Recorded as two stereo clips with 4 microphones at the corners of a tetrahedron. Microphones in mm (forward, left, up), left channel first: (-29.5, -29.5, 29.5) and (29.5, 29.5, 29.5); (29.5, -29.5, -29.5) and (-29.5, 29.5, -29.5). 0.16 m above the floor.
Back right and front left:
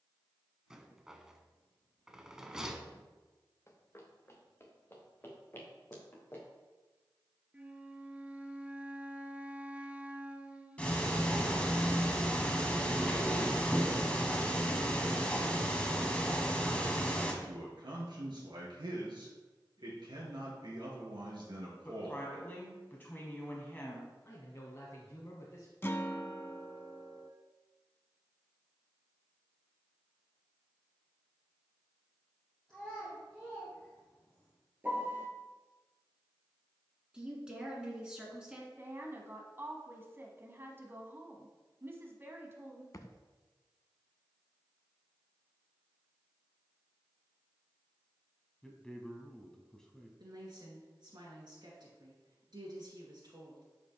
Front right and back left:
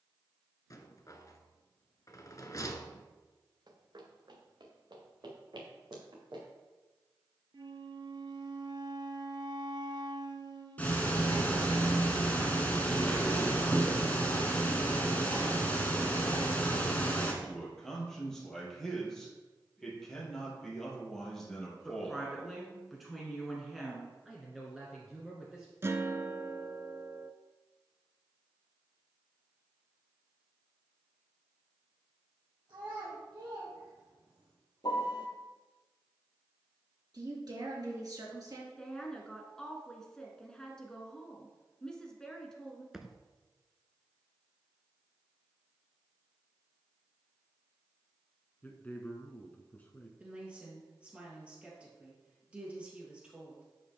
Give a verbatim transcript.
To a conscience like his, it cannot be otherwise than But appalling. privately, between you and him, I have no laughing humor with this. Do you dare under these circumstances? Diana got awfully sick and had to go home. Missus Barry told me. It gave a rule to persuade. Finlayson, smiling skeptically, did as he was told.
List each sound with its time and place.
0.7 s a rattle: 35° right, 0.7 m
3.7 s running footsteps: 170° left, 1.3 m; by 6.5 s 160° left, 3 m
7.5 s a flute: 120° left, 0.6 m
10.8 s ticking: 80° right, 1.3 m
17.4 s a man speaking: 40° left, 3 m
21.9 s a woman speaking: 135° right, 1.3 m
24.2 s a man speaking: 140° right, 1.4 m
25.8 s a guitar: 175° left, 0.5 m
32.7 s a child speaking: 140° left, 2.5 m
34.8 s a piano: 20° right, 1.4 m
37.1 s a woman speaking: 120° left, 2.5 m
38.8 s a woman speaking: 25° left, 1.2 m
42.9 s a thud: 145° right, 0.6 m
48.6 s a man speaking: 65° right, 1.1 m
50.2 s a woman speaking: 60° left, 3 m